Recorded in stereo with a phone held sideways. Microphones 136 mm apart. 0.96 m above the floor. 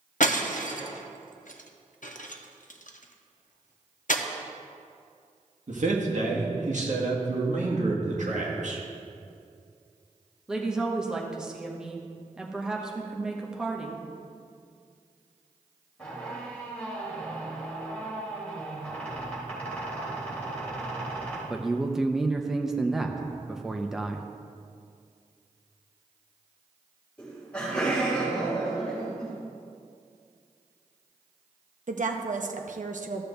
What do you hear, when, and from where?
0.2 s breaking glass: 70° left (ahead or behind), 0.7 m
5.7 s a man speaking: 65° right (ahead or behind), 1.8 m
10.5 s a woman speaking: 5° right (ahead or behind), 1.1 m
16.0 s a squeak: 10° left (ahead or behind), 3 m
21.5 s a man speaking: 5° right (ahead or behind), 0.5 m
27.2 s laughter: 10° left (ahead or behind), 3.5 m
31.9 s a woman speaking: 70° right (ahead or behind), 0.8 m